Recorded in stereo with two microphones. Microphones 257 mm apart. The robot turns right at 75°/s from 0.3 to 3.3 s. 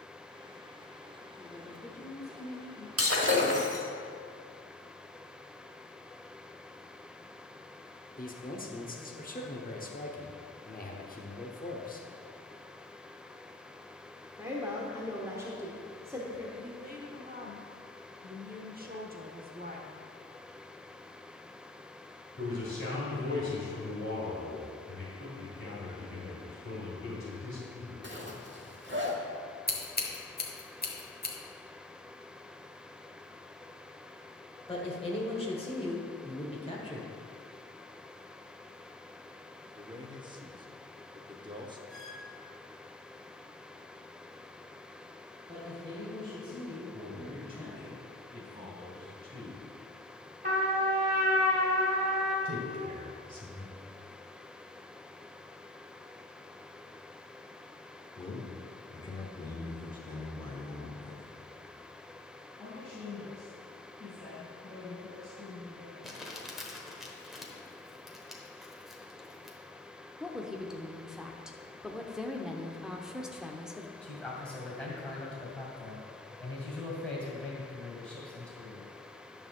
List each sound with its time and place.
1.4 s a woman speaking: 25° right, 0.9 m; by 2.9 s 85° left, 0.9 m
3.0 s breaking glass: 65° right (ahead or behind), 1.3 m; by 3.8 s 50° right (ahead or behind), 1.3 m
8.2 s a man speaking: 35° left (ahead or behind), 1.1 m
14.4 s a woman speaking: 10° right (ahead or behind), 1.1 m
16.6 s a woman speaking: 35° right (ahead or behind), 1.0 m
22.4 s a man speaking: 40° left (ahead or behind), 2.5 m
28.0 s a zipper: 45° right (ahead or behind), 1.1 m
29.7 s scissors: 35° left (ahead or behind), 1.2 m
34.7 s a woman speaking: 20° left (ahead or behind), 1.5 m
39.8 s a man speaking: 15° right (ahead or behind), 0.7 m
41.9 s a squeak: 5° right (ahead or behind), 3.5 m
45.5 s a woman speaking: 20° right (ahead or behind), 2.5 m
46.9 s a man speaking: 20° right (ahead or behind), 3.5 m
50.4 s a trumpet: 40° right (ahead or behind), 1.5 m
52.5 s a man speaking: 35° right (ahead or behind), 2.5 m
58.2 s a man speaking: 20° left (ahead or behind), 1.0 m
62.6 s a woman speaking: centre (ahead or behind), 2.5 m
66.0 s crumpling: centre (ahead or behind), 1.1 m
70.2 s a woman speaking: 5° right (ahead or behind), 0.8 m
74.0 s a man speaking: 5° left (ahead or behind), 2.5 m